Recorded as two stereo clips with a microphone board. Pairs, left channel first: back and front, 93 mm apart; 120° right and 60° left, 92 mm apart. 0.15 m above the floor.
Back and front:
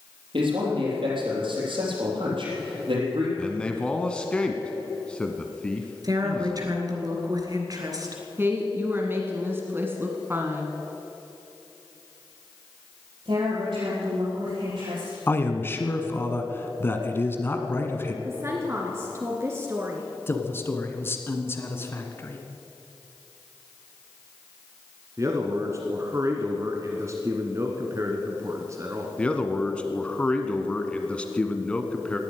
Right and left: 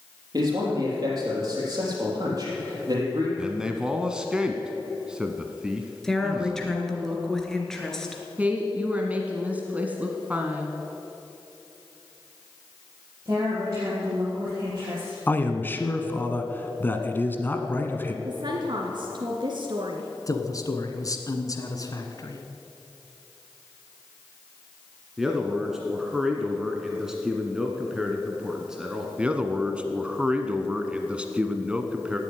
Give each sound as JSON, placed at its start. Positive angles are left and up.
{"t": 0.3, "sound": "a man speaking", "azimuth_deg": 15, "distance_m": 6.0}
{"t": 3.4, "sound": "a man speaking", "azimuth_deg": 125, "distance_m": 1.0}
{"t": 6.0, "sound": "a woman speaking", "azimuth_deg": -35, "distance_m": 2.5}
{"t": 8.4, "sound": "a woman speaking", "azimuth_deg": 10, "distance_m": 1.5}
{"t": 13.2, "sound": "a woman speaking", "azimuth_deg": 10, "distance_m": 5.0}
{"t": 15.3, "sound": "a man speaking", "azimuth_deg": -155, "distance_m": 1.4}
{"t": 18.2, "sound": "a woman speaking", "azimuth_deg": 50, "distance_m": 1.6}
{"t": 20.3, "sound": "a man speaking", "azimuth_deg": -130, "distance_m": 1.7}
{"t": 25.2, "sound": "a man speaking", "azimuth_deg": -20, "distance_m": 1.5}
{"t": 29.2, "sound": "a man speaking", "azimuth_deg": 120, "distance_m": 1.2}